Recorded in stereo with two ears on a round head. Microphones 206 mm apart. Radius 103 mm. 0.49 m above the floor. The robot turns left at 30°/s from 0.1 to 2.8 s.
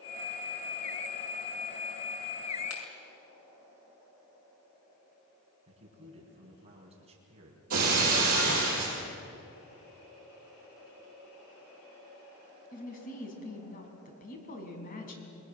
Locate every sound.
2.7 s a finger snap: 70° left (ahead or behind), 6 m; by 2.8 s 75° left (ahead or behind), 6 m
5.7 s a man speaking: 25° right (ahead or behind), 4.5 m
7.7 s breaking glass: 40° right (ahead or behind), 7 m
12.7 s a woman speaking: 40° left (ahead or behind), 4 m